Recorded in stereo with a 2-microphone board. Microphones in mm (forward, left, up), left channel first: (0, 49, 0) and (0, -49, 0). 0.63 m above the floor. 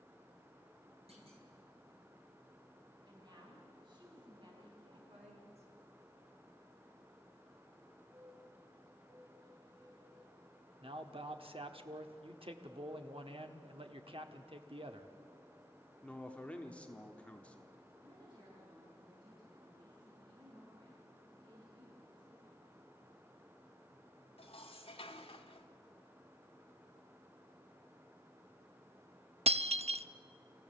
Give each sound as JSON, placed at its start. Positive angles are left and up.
{"t": 1.1, "sound": "a clunk", "side_deg": -75, "distance_m": 4.0}
{"t": 3.1, "sound": "a woman speaking", "side_deg": -50, "distance_m": 5.0}
{"t": 5.1, "sound": "a woman speaking", "side_deg": -80, "distance_m": 6.0}
{"t": 8.1, "sound": "a bird", "side_deg": -40, "distance_m": 3.0}
{"t": 10.8, "sound": "a man speaking", "side_deg": -60, "distance_m": 1.2}
{"t": 16.0, "sound": "a man speaking", "side_deg": 15, "distance_m": 1.3}
{"t": 18.0, "sound": "a woman speaking", "side_deg": -50, "distance_m": 6.5}
{"t": 24.4, "sound": "dishes clattering", "side_deg": 70, "distance_m": 1.3}
{"t": 29.5, "sound": "breaking glass", "side_deg": -80, "distance_m": 0.5}